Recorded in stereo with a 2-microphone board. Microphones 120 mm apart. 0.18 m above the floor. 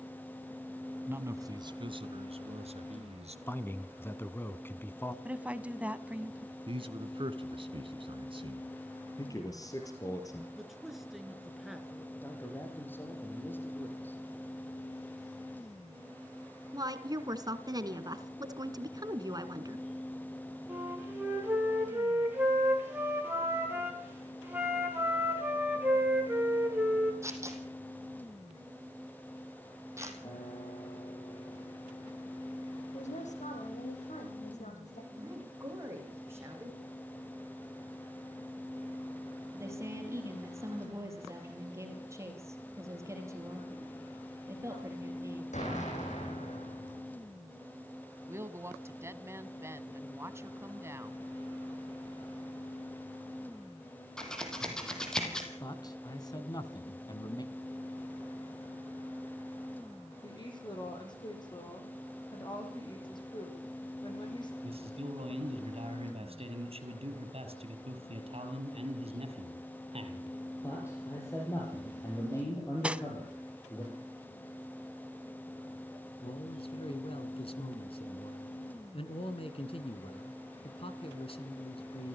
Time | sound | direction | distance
1.1 | a man speaking | 15° right (ahead or behind) | 1.0 m
3.5 | a man speaking | 20° left (ahead or behind) | 1.3 m
5.2 | a woman speaking | 10° right (ahead or behind) | 1.0 m
6.7 | a man speaking | 45° right (ahead or behind) | 1.7 m
9.2 | a man speaking | 30° left (ahead or behind) | 3.5 m
10.6 | a man speaking | 5° right (ahead or behind) | 3 m
12.2 | a man speaking | 15° left (ahead or behind) | 6.5 m
16.7 | a woman speaking | 35° right (ahead or behind) | 2 m
20.7 | a flute | 15° right (ahead or behind) | 5.5 m
27.2 | tearing paper | 25° right (ahead or behind) | 4 m
30.2 | a guitar | 50° left (ahead or behind) | 7 m
32.9 | a woman speaking | 80° left | 7 m
35.1 | a woman speaking | 20° right (ahead or behind) | 8 m
39.5 | a woman speaking | 25° right (ahead or behind) | 5 m
45.5 | an explosion | 85° left | 8 m
48.3 | a woman speaking | 25° right (ahead or behind) | 1.1 m
54.2 | scissors | 5° left (ahead or behind) | 4 m
55.6 | a man speaking | 35° left (ahead or behind) | 1.9 m
60.2 | a woman speaking | 40° left (ahead or behind) | 7 m
64.6 | a man speaking | 55° right (ahead or behind) | 5.5 m
70.6 | a man speaking | 25° left (ahead or behind) | 7 m
72.8 | cutlery clinking | 10° right (ahead or behind) | 0.6 m
76.2 | a man speaking | 50° left (ahead or behind) | 2 m